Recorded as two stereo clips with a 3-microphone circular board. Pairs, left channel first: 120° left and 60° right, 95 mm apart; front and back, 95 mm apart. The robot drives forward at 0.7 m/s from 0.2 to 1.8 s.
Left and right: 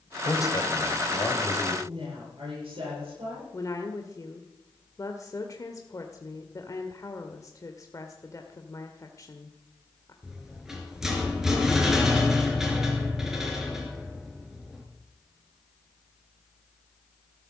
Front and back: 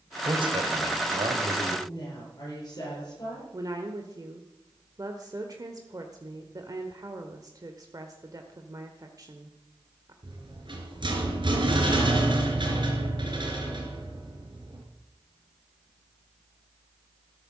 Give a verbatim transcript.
Now, are you satisfied? When I am with you, love so transports me that I am powerless to express the depth of my affection.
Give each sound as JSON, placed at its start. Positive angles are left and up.
{"t": 0.2, "sound": "a man speaking", "azimuth_deg": 165, "distance_m": 2.5}
{"t": 1.9, "sound": "a woman speaking", "azimuth_deg": -45, "distance_m": 9.5}
{"t": 3.5, "sound": "a woman speaking", "azimuth_deg": 155, "distance_m": 1.3}
{"t": 10.2, "sound": "a rattle", "azimuth_deg": -145, "distance_m": 3.5}